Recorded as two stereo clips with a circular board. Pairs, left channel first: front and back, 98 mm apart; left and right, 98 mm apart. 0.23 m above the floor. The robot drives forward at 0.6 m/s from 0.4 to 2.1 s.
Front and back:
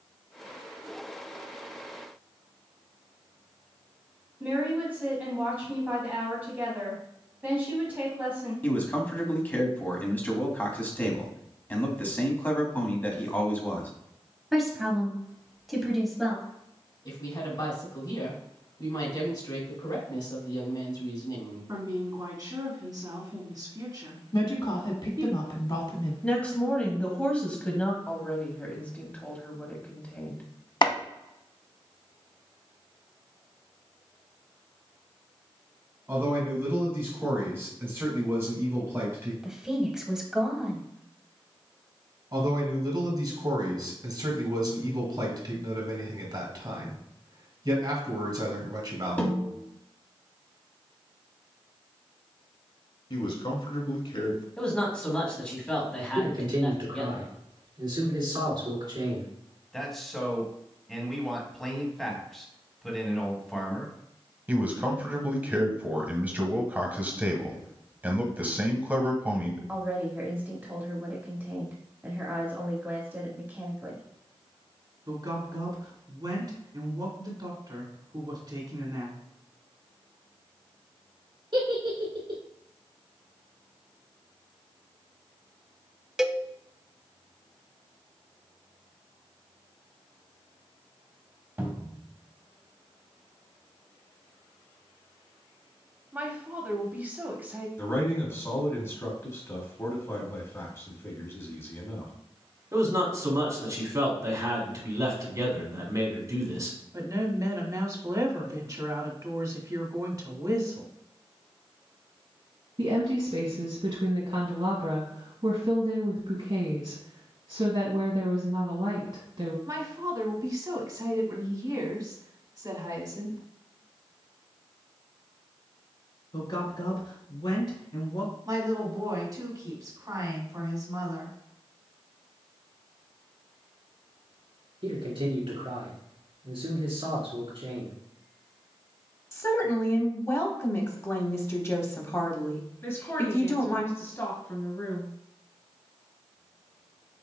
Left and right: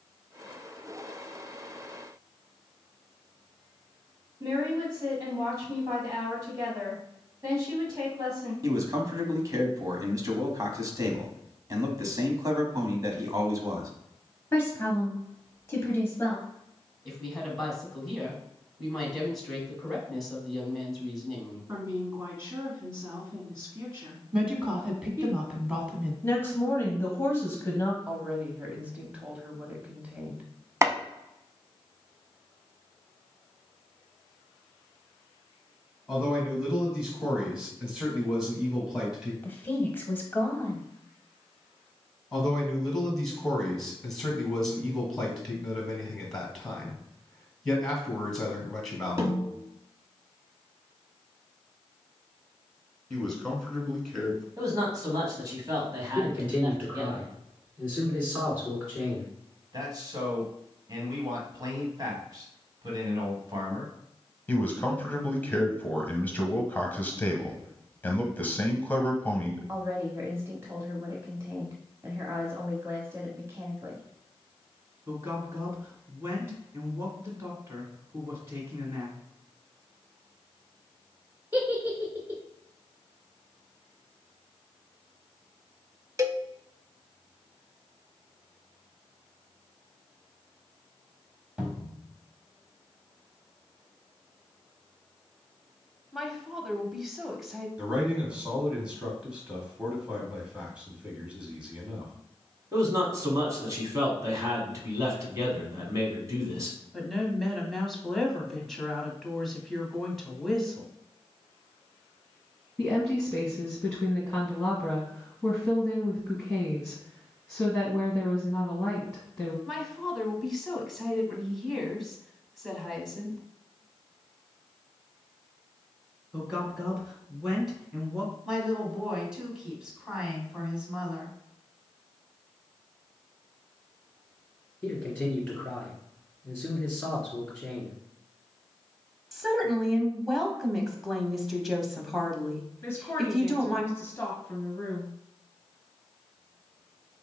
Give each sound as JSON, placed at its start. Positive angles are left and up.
{"t": 4.4, "sound": "a woman speaking", "azimuth_deg": -120, "distance_m": 1.8}
{"t": 8.6, "sound": "a man speaking", "azimuth_deg": -60, "distance_m": 1.2}
{"t": 14.5, "sound": "a woman speaking", "azimuth_deg": 90, "distance_m": 1.5}
{"t": 17.1, "sound": "a woman speaking", "azimuth_deg": 0, "distance_m": 2.0}
{"t": 21.7, "sound": "a woman speaking", "azimuth_deg": -145, "distance_m": 2.5}
{"t": 24.3, "sound": "a woman speaking", "azimuth_deg": -10, "distance_m": 1.6}
{"t": 26.2, "sound": "a woman speaking", "azimuth_deg": 60, "distance_m": 1.1}
{"t": 28.1, "sound": "a woman speaking", "azimuth_deg": -45, "distance_m": 1.0}
{"t": 30.8, "sound": "chopping", "azimuth_deg": -30, "distance_m": 0.5}
{"t": 36.1, "sound": "a man speaking", "azimuth_deg": -165, "distance_m": 1.7}
{"t": 39.4, "sound": "a woman speaking", "azimuth_deg": 105, "distance_m": 0.9}
{"t": 42.3, "sound": "a man speaking", "azimuth_deg": 175, "distance_m": 1.7}
{"t": 49.2, "sound": "a snare drum", "azimuth_deg": -60, "distance_m": 1.5}
{"t": 53.1, "sound": "a man speaking", "azimuth_deg": 5, "distance_m": 1.9}
{"t": 54.6, "sound": "a man speaking", "azimuth_deg": -70, "distance_m": 1.8}
{"t": 56.1, "sound": "a man speaking", "azimuth_deg": -155, "distance_m": 2.0}
{"t": 59.7, "sound": "a man speaking", "azimuth_deg": -85, "distance_m": 1.5}
{"t": 64.5, "sound": "a man speaking", "azimuth_deg": 135, "distance_m": 1.0}
{"t": 69.7, "sound": "a woman speaking", "azimuth_deg": -130, "distance_m": 1.4}
{"t": 75.1, "sound": "a man speaking", "azimuth_deg": -150, "distance_m": 1.9}
{"t": 81.5, "sound": "a giggle", "azimuth_deg": -160, "distance_m": 2.5}
{"t": 86.2, "sound": "a cowbell", "azimuth_deg": -100, "distance_m": 0.5}
{"t": 91.6, "sound": "a cupboard door", "azimuth_deg": -150, "distance_m": 1.2}
{"t": 96.1, "sound": "a woman speaking", "azimuth_deg": -175, "distance_m": 0.9}
{"t": 97.8, "sound": "a man speaking", "azimuth_deg": -20, "distance_m": 1.8}
{"t": 102.7, "sound": "a man speaking", "azimuth_deg": -140, "distance_m": 1.6}
{"t": 106.9, "sound": "a woman speaking", "azimuth_deg": 175, "distance_m": 1.2}
{"t": 112.8, "sound": "a woman speaking", "azimuth_deg": 170, "distance_m": 1.7}
{"t": 119.7, "sound": "a woman speaking", "azimuth_deg": 180, "distance_m": 1.3}
{"t": 126.3, "sound": "a man speaking", "azimuth_deg": -5, "distance_m": 2.5}
{"t": 128.4, "sound": "a woman speaking", "azimuth_deg": -170, "distance_m": 1.9}
{"t": 134.8, "sound": "a man speaking", "azimuth_deg": 170, "distance_m": 2.0}
{"t": 139.3, "sound": "a woman speaking", "azimuth_deg": 0, "distance_m": 1.0}
{"t": 142.8, "sound": "a woman speaking", "azimuth_deg": 40, "distance_m": 1.6}